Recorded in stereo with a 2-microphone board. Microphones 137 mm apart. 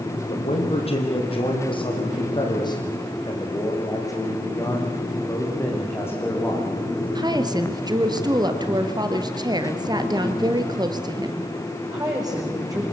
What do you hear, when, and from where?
0.3 s a man speaking: 50° left (ahead or behind), 4 m; by 7.0 s 15° left (ahead or behind), 8 m
7.2 s a woman speaking: 30° right (ahead or behind), 1.6 m
11.9 s a woman speaking: 30° right (ahead or behind), 6.5 m